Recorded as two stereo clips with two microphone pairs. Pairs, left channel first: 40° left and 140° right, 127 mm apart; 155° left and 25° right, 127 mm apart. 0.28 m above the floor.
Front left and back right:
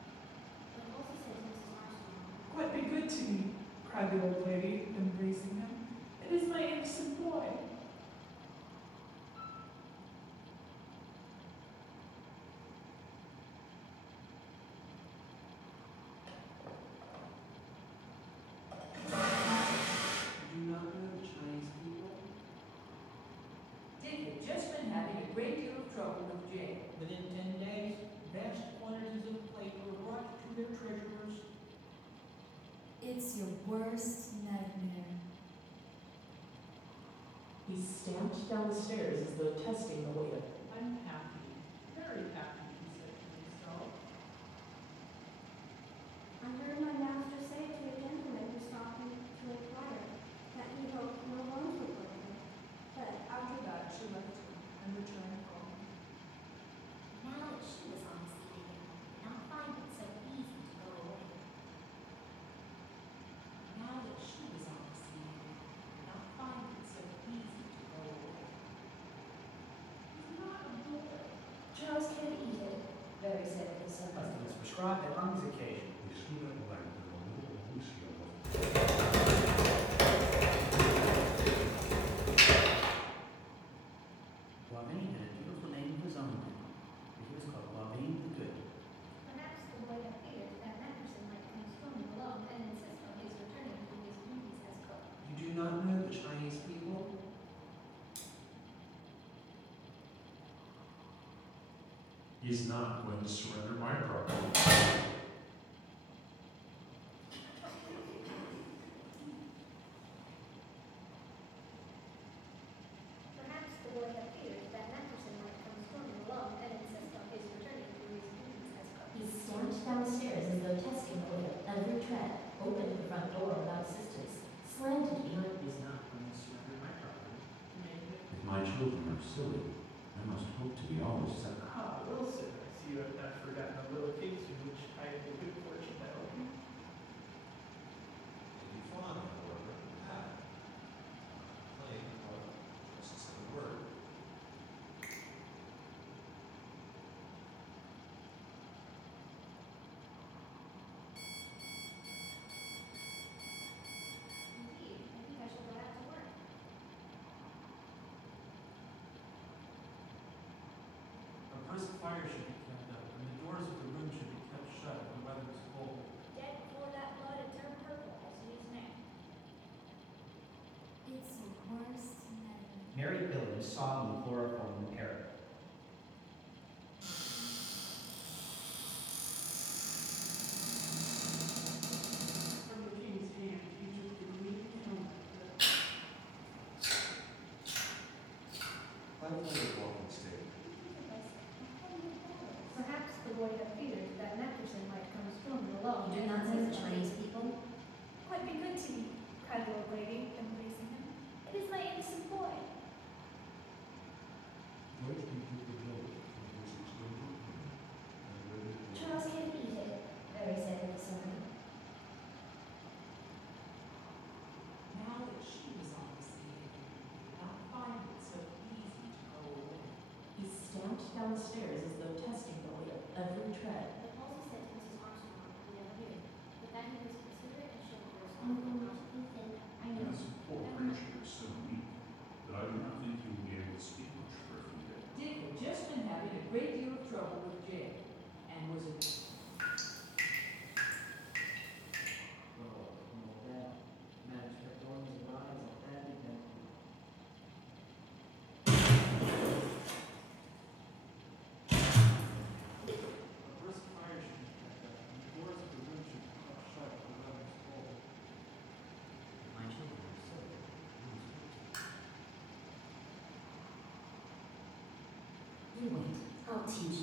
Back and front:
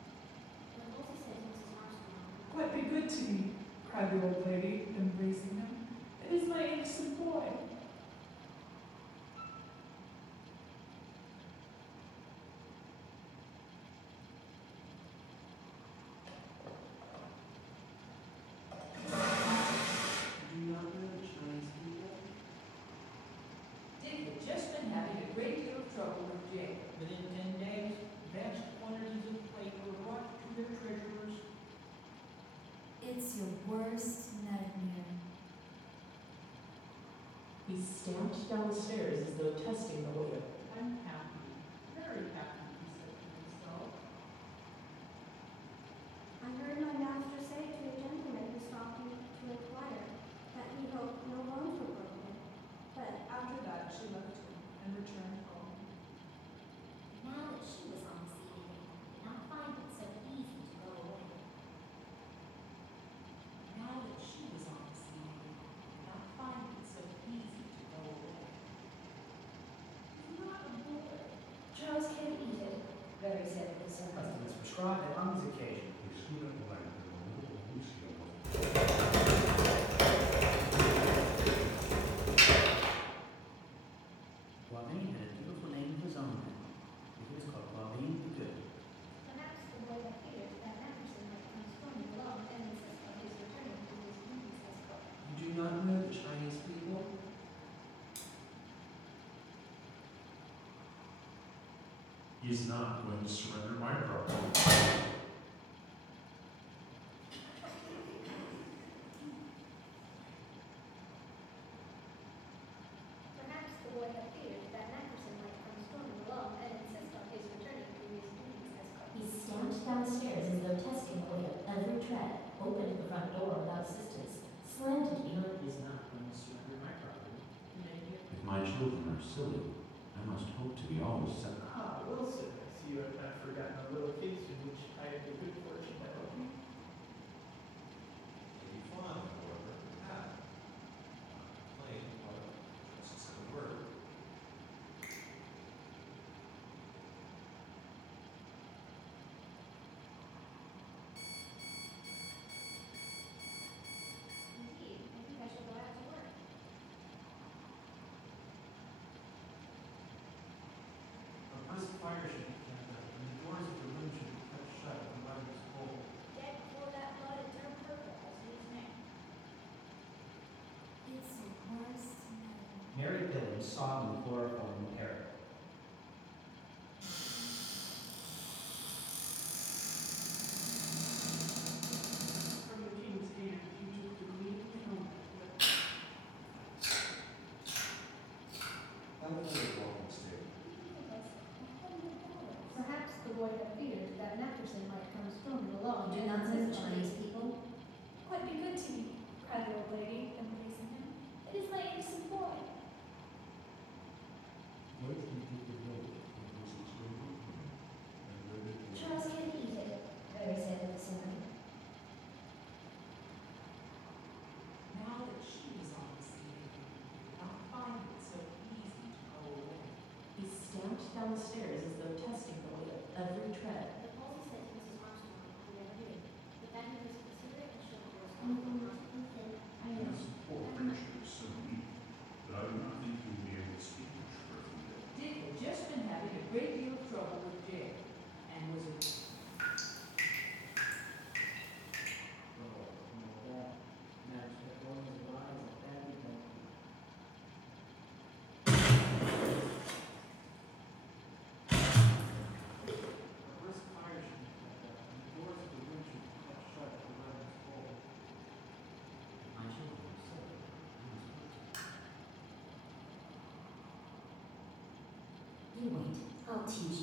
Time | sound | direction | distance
0.7 | a woman speaking | 20° right | 1.1 m
2.5 | a woman speaking | 170° right | 1.5 m
9.3 | a piano | straight ahead | 1.5 m
16.3 | a toilet flushing | 175° right | 1.0 m
20.3 | a woman speaking | 175° right | 1.9 m
24.0 | a woman speaking | 110° left | 1.4 m
27.0 | a man speaking | 135° right | 1.9 m
33.0 | a woman speaking | 150° right | 1.2 m
37.7 | a woman speaking | 50° left | 1.0 m
40.7 | a woman speaking | 30° left | 1.5 m
46.4 | a woman speaking | 70° left | 1.2 m
53.3 | a woman speaking | 145° right | 1.2 m
57.1 | a woman speaking | 50° right | 1.0 m
63.6 | a woman speaking | 40° left | 1.6 m
70.1 | a woman speaking | 45° left | 1.8 m
71.7 | a woman speaking | 85° left | 1.7 m
74.2 | a man speaking | 170° left | 1.1 m
76.0 | a man speaking | 60° right | 1.3 m
78.4 | typing on a keyboard | 5° left | 0.8 m
84.7 | a man speaking | 170° right | 1.0 m
89.2 | a woman speaking | 160° left | 2.0 m
95.2 | a woman speaking | 115° left | 1.3 m
98.2 | scissors | 115° right | 1.5 m
102.4 | a man speaking | 35° left | 1.6 m
104.3 | a door slam | 165° left | 0.8 m
107.2 | throat clearing | 60° left | 0.8 m
113.4 | a woman speaking | 90° right | 1.0 m
119.1 | a woman speaking | 145° left | 2 m
125.6 | a man speaking | 155° left | 1.1 m
128.3 | a man speaking | 130° right | 1.8 m
131.6 | a man speaking | 155° left | 1.2 m
138.5 | a man speaking | 140° right | 1.4 m
145.0 | a finger snap | 25° right | 1.2 m
151.2 | an alarm clock | 45° left | 2 m
154.6 | a woman speaking | 60° left | 1.6 m
161.5 | a man speaking | 135° left | 1.5 m
166.3 | a woman speaking | 90° right | 0.9 m
171.1 | a woman speaking | 70° left | 1.7 m
172.9 | a man speaking | 150° left | 2 m
177.0 | a cupboard door | 170° right | 1.0 m
182.7 | a woman speaking | 135° right | 2 m
185.6 | chewing | 170° right | 1.8 m
189.2 | a man speaking | 140° left | 1.3 m
190.6 | a woman speaking | 100° left | 1.0 m
192.8 | a woman speaking | 170° left | 1.3 m
196.0 | a woman speaking | 140° left | 1.6 m
198.3 | a woman speaking | 25° right | 1.1 m
205.0 | a man speaking | 135° left | 1.9 m
208.9 | a woman speaking | 160° left | 1.0 m
214.8 | a woman speaking | 155° right | 1.7 m
220.4 | a woman speaking | 60° left | 1.7 m
224.0 | a woman speaking | 10° left | 2 m
228.4 | a woman speaking | 155° left | 1.3 m
229.9 | a man speaking | 55° left | 1.9 m
235.2 | a woman speaking | 155° right | 1.9 m
239.0 | dripping | 175° right | 1.3 m
242.6 | a man speaking | 160° right | 1.8 m
248.7 | a splash | 120° right | 0.9 m
253.4 | a man speaking | 160° right | 1.8 m
259.4 | a man speaking | 45° right | 1.1 m
261.7 | tapping | straight ahead | 1.4 m
265.7 | a woman speaking | 85° right | 1.0 m